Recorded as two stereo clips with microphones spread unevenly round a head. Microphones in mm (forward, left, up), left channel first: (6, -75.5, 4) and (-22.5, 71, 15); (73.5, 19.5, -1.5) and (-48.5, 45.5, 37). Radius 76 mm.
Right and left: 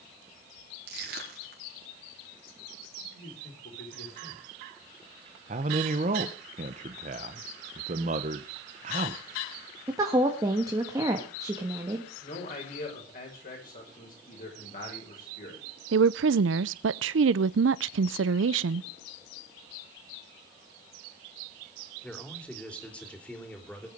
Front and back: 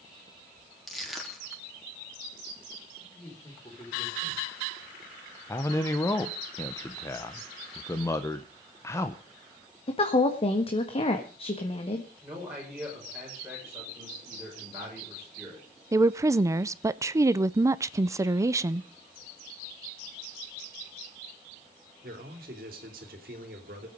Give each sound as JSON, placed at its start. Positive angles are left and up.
{"t": 0.9, "sound": "crushing", "azimuth_deg": 75, "distance_m": 3.5}
{"t": 3.0, "sound": "a man speaking", "azimuth_deg": -80, "distance_m": 5.5}
{"t": 5.5, "sound": "a man speaking", "azimuth_deg": 55, "distance_m": 1.0}
{"t": 9.9, "sound": "a woman speaking", "azimuth_deg": 30, "distance_m": 1.7}
{"t": 12.2, "sound": "a man speaking", "azimuth_deg": -110, "distance_m": 7.0}
{"t": 15.9, "sound": "a woman speaking", "azimuth_deg": 100, "distance_m": 0.5}
{"t": 22.0, "sound": "a man speaking", "azimuth_deg": -160, "distance_m": 3.0}